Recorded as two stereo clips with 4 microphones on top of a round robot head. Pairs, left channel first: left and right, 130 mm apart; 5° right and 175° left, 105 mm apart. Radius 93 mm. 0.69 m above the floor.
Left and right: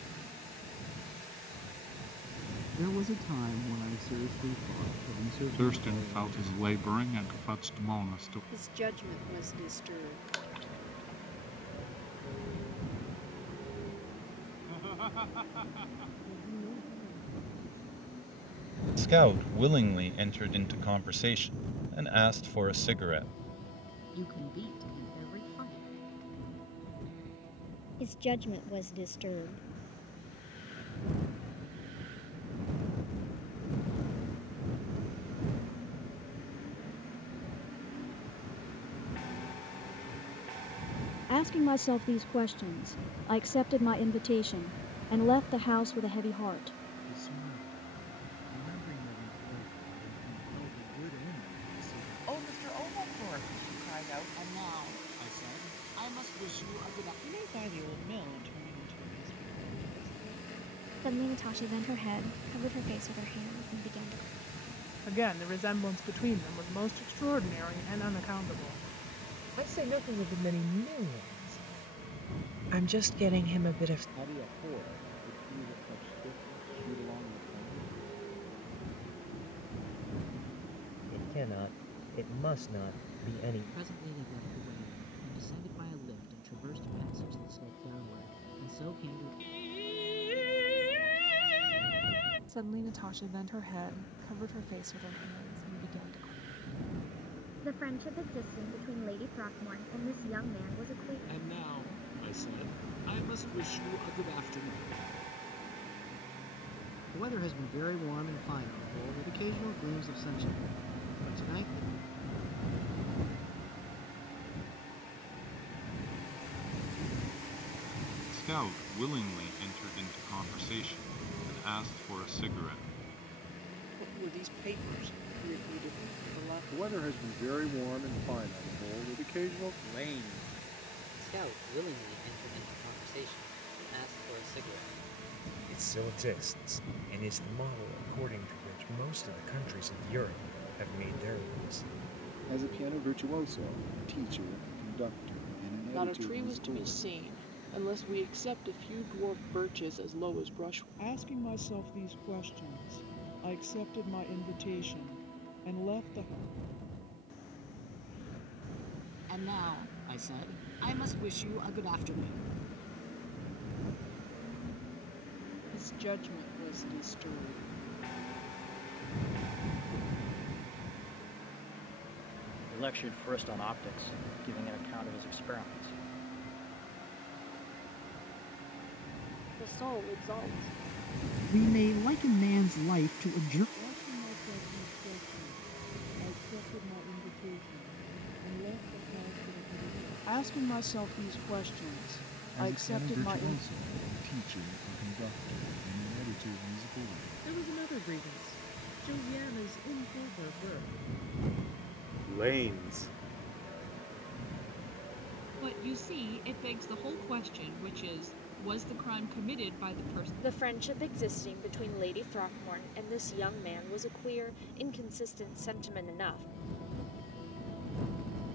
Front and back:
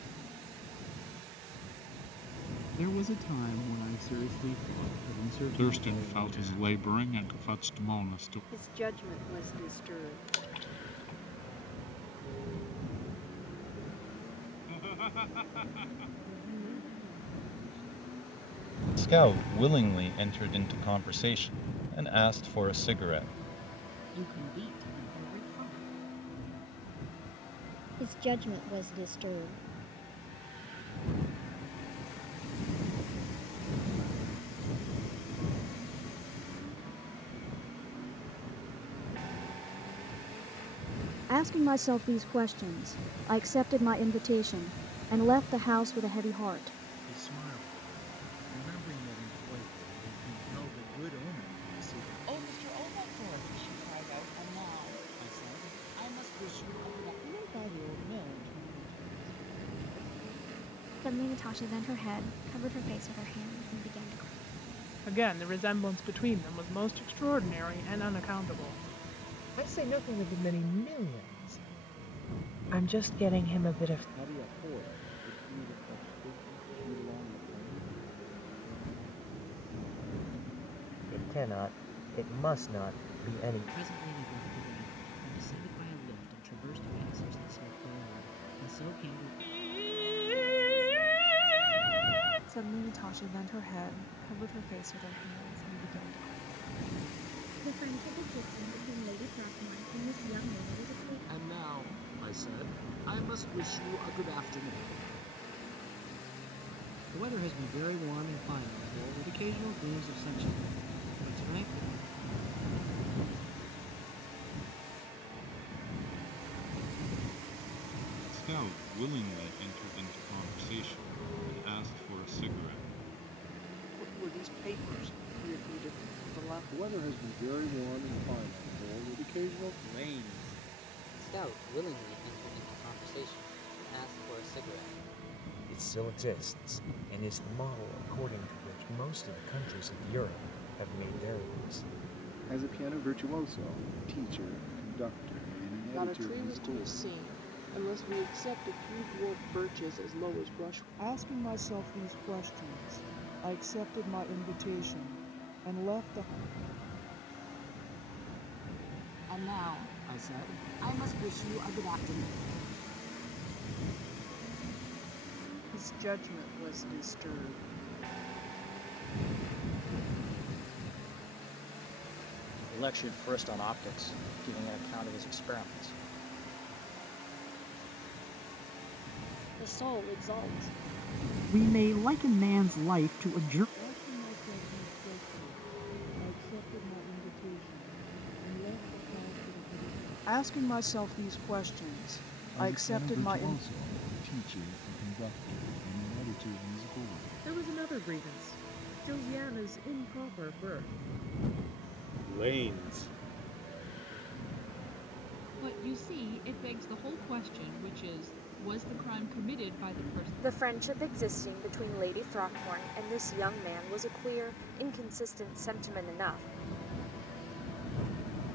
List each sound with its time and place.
2.7 s a woman speaking: 20° right; by 6.6 s 35° right
5.6 s a man speaking: 5° right
8.5 s a woman speaking: 85° right
10.3 s a splash: straight ahead
14.7 s laughter: 30° right
16.2 s a woman speaking: 160° left
19.0 s a man speaking: 50° right
24.1 s a woman speaking: 145° left
28.0 s a woman speaking: 135° left
41.3 s a woman speaking: 125° left
47.1 s a man speaking: 90° left
52.3 s a woman speaking: 160° left
54.4 s a man speaking: 140° right
57.2 s a woman speaking: 125° right
61.0 s a woman speaking: 100° right
65.1 s a woman speaking: 45° left
69.6 s a woman speaking: 40° right
72.7 s a woman speaking: 85° right
74.2 s a man speaking: 135° right
81.1 s a man speaking: 55° left
83.8 s a man speaking: 25° right
89.4 s singing: 65° left
92.5 s a woman speaking: 50° right
97.6 s a woman speaking: 170° right
101.3 s a man speaking: 125° left
107.1 s a man speaking: 145° left
118.3 s a man speaking: 175° right
124.0 s a woman speaking: 100° right
126.7 s a man speaking: 165° right
129.8 s a man speaking: 170° left
131.2 s a man speaking: 60° right
135.7 s a man speaking: 60° right
142.5 s a man speaking: 105° right
145.9 s a woman speaking: 130° right
151.0 s a woman speaking: 115° left
159.3 s a man speaking: 115° right
165.7 s a woman speaking: 120° left
172.7 s a man speaking: 20° left
179.6 s a woman speaking: 10° left
181.5 s a man speaking: 105° left
183.8 s a woman speaking: 40° right
190.3 s a woman speaking: 40° left
192.6 s a man speaking: 55° right
197.4 s a woman speaking: 110° left
202.3 s a man speaking: 160° right
205.6 s a woman speaking: 130° right
210.4 s a woman speaking: 115° left